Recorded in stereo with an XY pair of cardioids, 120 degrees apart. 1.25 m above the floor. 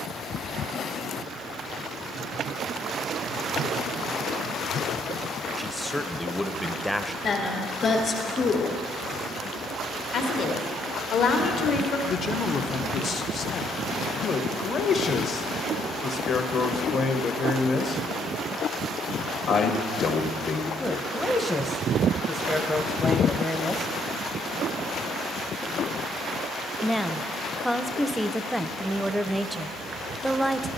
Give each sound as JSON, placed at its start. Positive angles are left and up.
{"t": 5.6, "sound": "a man speaking", "azimuth_deg": 5, "distance_m": 0.5}
{"t": 7.2, "sound": "a woman speaking", "azimuth_deg": 40, "distance_m": 1.7}
{"t": 10.1, "sound": "a woman speaking", "azimuth_deg": 65, "distance_m": 1.5}
{"t": 12.1, "sound": "a man speaking", "azimuth_deg": 50, "distance_m": 0.7}
{"t": 14.2, "sound": "a man speaking", "azimuth_deg": 50, "distance_m": 1.1}
{"t": 19.5, "sound": "a man speaking", "azimuth_deg": 55, "distance_m": 1.3}
{"t": 20.8, "sound": "a man speaking", "azimuth_deg": 10, "distance_m": 0.6}
{"t": 26.8, "sound": "a woman speaking", "azimuth_deg": -5, "distance_m": 0.5}